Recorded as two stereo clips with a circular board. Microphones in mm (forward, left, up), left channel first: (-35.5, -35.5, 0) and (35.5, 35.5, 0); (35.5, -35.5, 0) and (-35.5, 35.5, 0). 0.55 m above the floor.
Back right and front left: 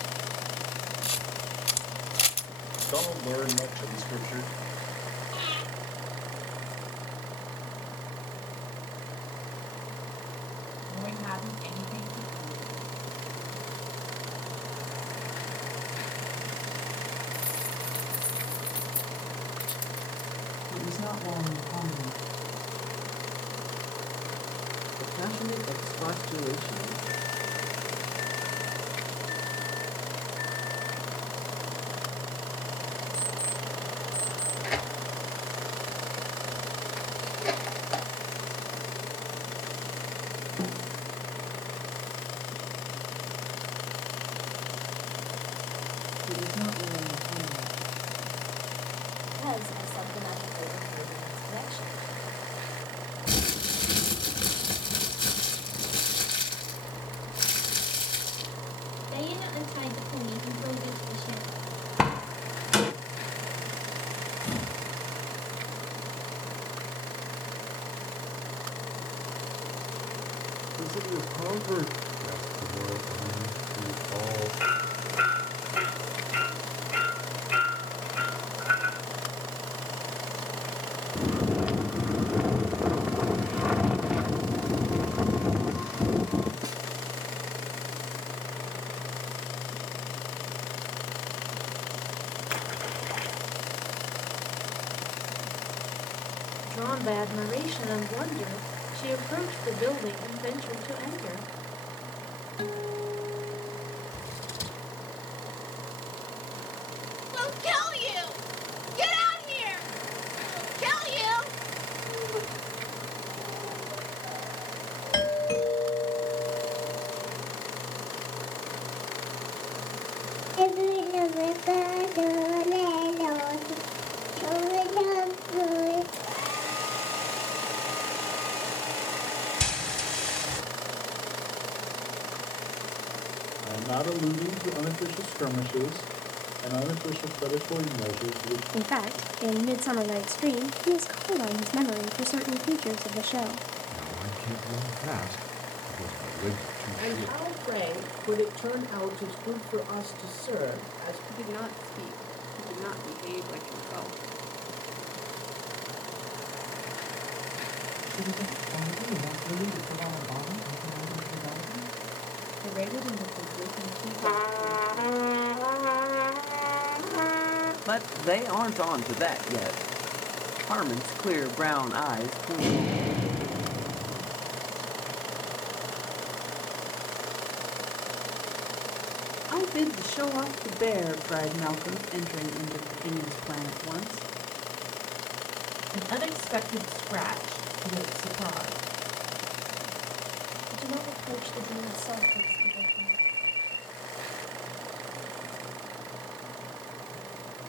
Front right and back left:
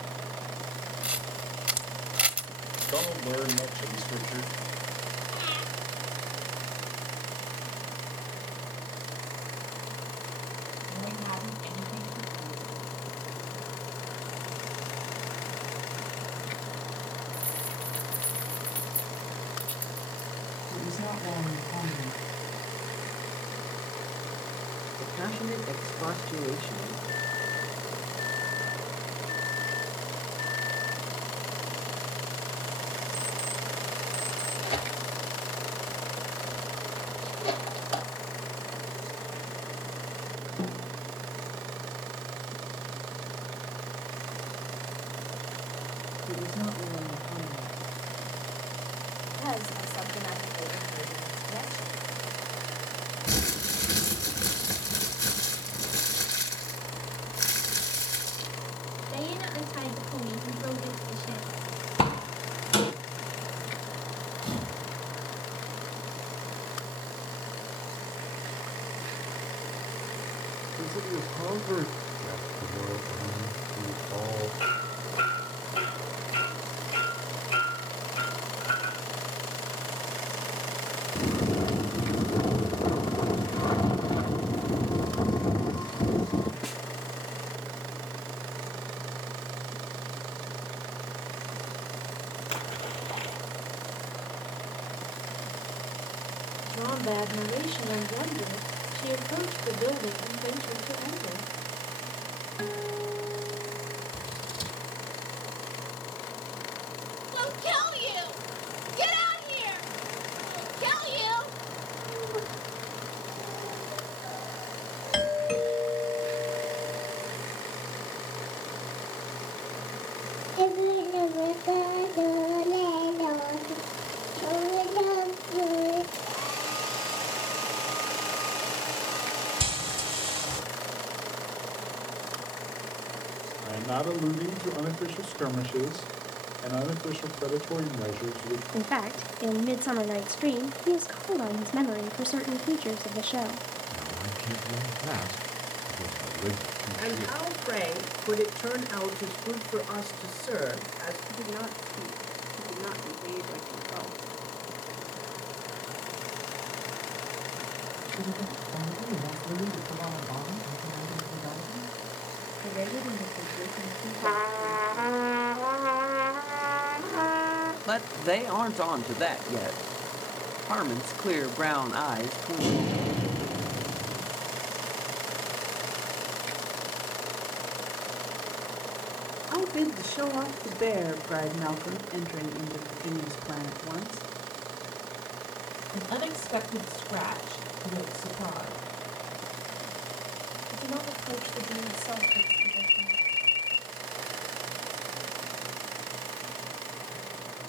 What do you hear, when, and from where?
1.0 s a camera shutter: 150° right, 1.2 m
2.9 s a man speaking: 85° right, 2 m
5.3 s breathing: 5° left, 3.5 m
10.9 s a woman speaking: 45° right, 4.5 m
17.3 s keys jangling: 115° right, 0.8 m
20.7 s a woman speaking: 90° right, 3.5 m
25.0 s a man speaking: 125° right, 1.2 m
27.1 s a microwave: 65° right, 3 m
33.1 s an alarm clock: 60° right, 3.5 m
34.6 s tearing paper: 45° right, 1.6 m
40.6 s a snare drum: 5° right, 2.0 m
46.3 s a woman speaking: 80° right, 1.2 m
49.2 s a woman speaking: 10° left, 2 m
53.3 s crumpling: 95° right, 2 m
59.1 s a woman speaking: 10° left, 7.5 m
62.0 s a door slam: 40° right, 1.4 m
64.4 s a camera shutter: 65° right, 3 m
70.8 s a man speaking: 70° left, 0.8 m
74.6 s hammering: 30° right, 2.5 m
81.2 s snoring: 30° right, 0.8 m
86.6 s a snare drum: 45° left, 0.6 m
92.5 s a splash: 30° right, 4 m
96.7 s a woman speaking: 50° right, 2 m
102.6 s a guitar: 35° left, 1.6 m
104.1 s scissors: 80° right, 2.5 m
107.3 s a shout: 40° right, 1.9 m
112.0 s laughter: 5° left, 2.5 m
115.1 s a doorbell: 135° right, 2 m
120.6 s singing: 35° right, 2.0 m
126.1 s a hair dryer: 20° right, 6.5 m
129.6 s frying: 145° left, 0.8 m
133.6 s a man speaking: 140° right, 1.4 m
138.7 s a woman speaking: 75° left, 0.7 m
143.9 s a man speaking: 90° left, 0.7 m
147.0 s a man speaking: 45° left, 1.9 m
151.3 s a woman speaking: 130° left, 0.8 m
158.1 s a woman speaking: 5° right, 4.5 m
162.6 s a woman speaking: 40° right, 1.2 m
164.2 s a trumpet: 160° right, 1.2 m
167.9 s a woman speaking: 135° right, 0.6 m
172.6 s an explosion: 30° right, 5.5 m
179.5 s a woman speaking: 175° left, 1.1 m
185.9 s a woman speaking: 55° right, 2 m
190.7 s a woman speaking: 20° left, 2.5 m
192.2 s an alarm: 5° left, 1.0 m